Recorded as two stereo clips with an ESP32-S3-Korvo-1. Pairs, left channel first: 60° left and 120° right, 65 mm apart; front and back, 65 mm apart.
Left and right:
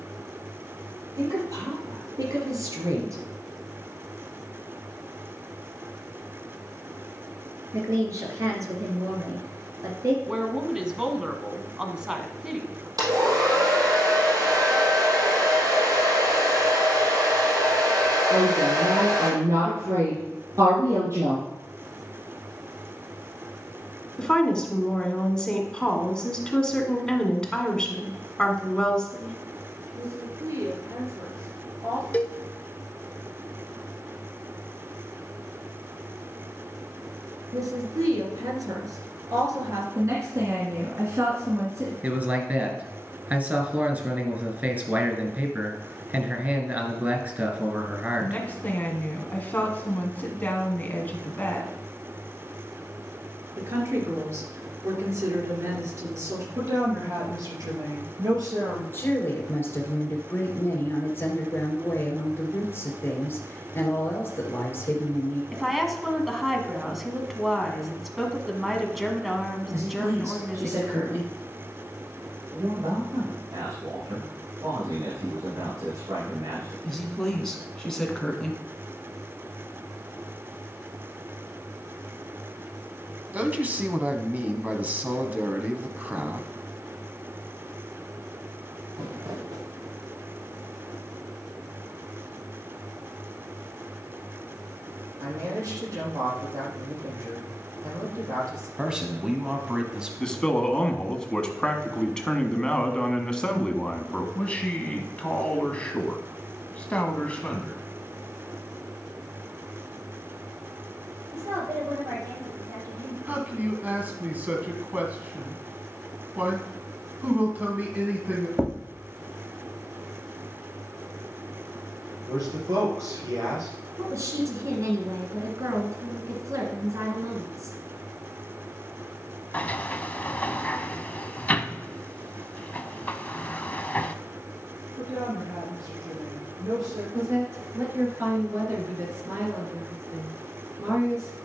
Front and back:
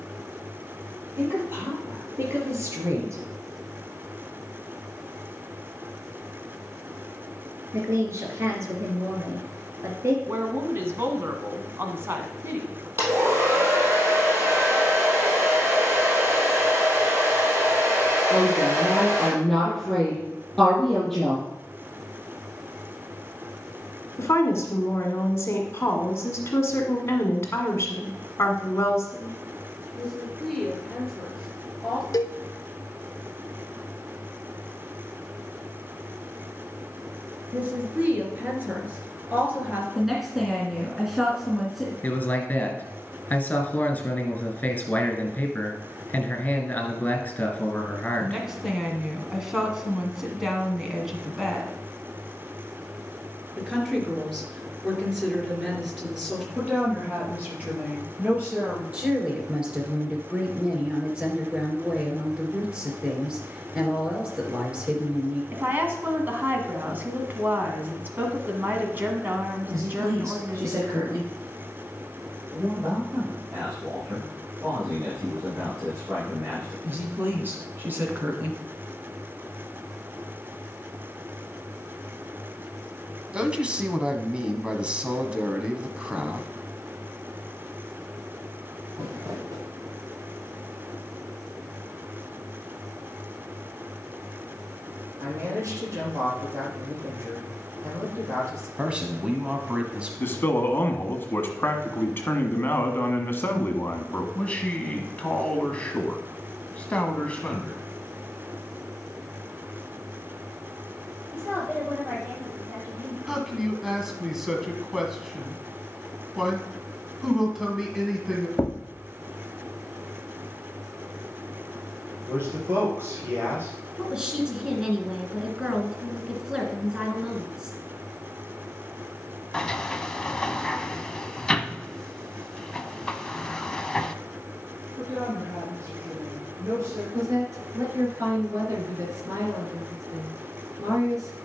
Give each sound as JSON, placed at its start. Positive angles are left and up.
{"t": 1.2, "sound": "a woman speaking", "azimuth_deg": -125, "distance_m": 4.5}
{"t": 7.7, "sound": "a woman speaking", "azimuth_deg": -145, "distance_m": 2.5}
{"t": 10.3, "sound": "a woman speaking", "azimuth_deg": 170, "distance_m": 1.5}
{"t": 13.0, "sound": "a hair dryer", "azimuth_deg": -130, "distance_m": 3.0}
{"t": 18.3, "sound": "a woman speaking", "azimuth_deg": -90, "distance_m": 5.0}
{"t": 24.2, "sound": "a woman speaking", "azimuth_deg": -10, "distance_m": 1.5}
{"t": 29.9, "sound": "a woman speaking", "azimuth_deg": -95, "distance_m": 3.0}
{"t": 32.1, "sound": "a cowbell", "azimuth_deg": 0, "distance_m": 0.7}
{"t": 37.5, "sound": "a woman speaking", "azimuth_deg": -120, "distance_m": 2.5}
{"t": 40.0, "sound": "a woman speaking", "azimuth_deg": -95, "distance_m": 2.5}
{"t": 42.0, "sound": "a man speaking", "azimuth_deg": -60, "distance_m": 2.0}
{"t": 48.2, "sound": "a woman speaking", "azimuth_deg": 105, "distance_m": 2.0}
{"t": 53.6, "sound": "a woman speaking", "azimuth_deg": -95, "distance_m": 3.5}
{"t": 56.5, "sound": "a woman speaking", "azimuth_deg": -115, "distance_m": 4.0}
{"t": 58.9, "sound": "a woman speaking", "azimuth_deg": 115, "distance_m": 3.0}
{"t": 65.5, "sound": "a woman speaking", "azimuth_deg": 155, "distance_m": 1.7}
{"t": 69.7, "sound": "a woman speaking", "azimuth_deg": -145, "distance_m": 3.5}
{"t": 72.5, "sound": "a man speaking", "azimuth_deg": -120, "distance_m": 6.0}
{"t": 76.8, "sound": "a woman speaking", "azimuth_deg": 140, "distance_m": 2.5}
{"t": 83.3, "sound": "a man speaking", "azimuth_deg": -130, "distance_m": 1.1}
{"t": 88.9, "sound": "crumpling", "azimuth_deg": -135, "distance_m": 3.5}
{"t": 95.2, "sound": "a man speaking", "azimuth_deg": -140, "distance_m": 5.5}
{"t": 98.8, "sound": "a man speaking", "azimuth_deg": -165, "distance_m": 1.1}
{"t": 100.2, "sound": "a man speaking", "azimuth_deg": -5, "distance_m": 1.3}
{"t": 104.3, "sound": "a man speaking", "azimuth_deg": 30, "distance_m": 1.6}
{"t": 111.3, "sound": "a woman speaking", "azimuth_deg": -125, "distance_m": 5.0}
{"t": 113.3, "sound": "a man speaking", "azimuth_deg": -105, "distance_m": 1.5}
{"t": 118.6, "sound": "a thud", "azimuth_deg": -60, "distance_m": 1.3}
{"t": 122.3, "sound": "a man speaking", "azimuth_deg": -130, "distance_m": 4.0}
{"t": 124.0, "sound": "a woman speaking", "azimuth_deg": -105, "distance_m": 1.9}
{"t": 129.5, "sound": "a sliding door", "azimuth_deg": 60, "distance_m": 0.6}
{"t": 134.9, "sound": "a woman speaking", "azimuth_deg": -140, "distance_m": 4.5}
{"t": 137.1, "sound": "a woman speaking", "azimuth_deg": -155, "distance_m": 3.5}